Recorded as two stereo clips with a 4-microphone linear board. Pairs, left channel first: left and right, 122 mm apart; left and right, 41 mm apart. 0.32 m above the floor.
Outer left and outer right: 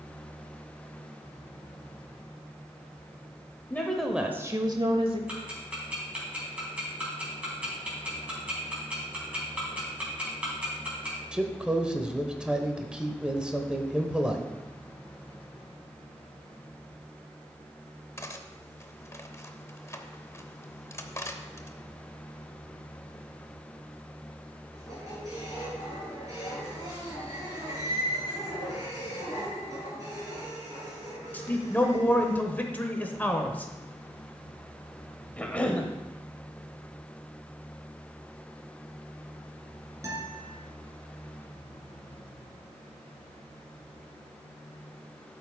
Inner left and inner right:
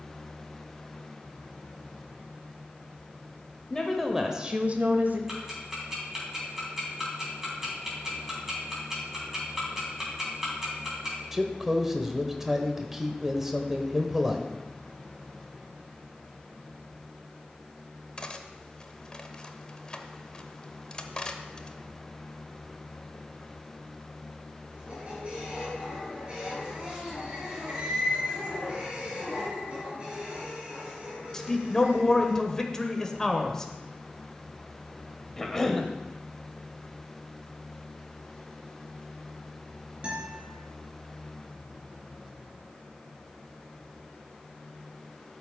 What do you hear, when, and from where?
3.7 s a woman speaking: 15° left (ahead or behind), 1.0 m; by 5.2 s 50° right (ahead or behind), 1.3 m
5.3 s ticking: 10° right (ahead or behind), 3 m
11.3 s a man speaking: 10° right (ahead or behind), 0.9 m
18.2 s cutlery clinking: 25° left (ahead or behind), 0.7 m
24.7 s a squeak: 25° right (ahead or behind), 4.5 m
31.3 s a man speaking: 15° left (ahead or behind), 1.0 m
35.4 s a cough: 10° left (ahead or behind), 1.0 m
40.0 s a guitar: 25° right (ahead or behind), 3 m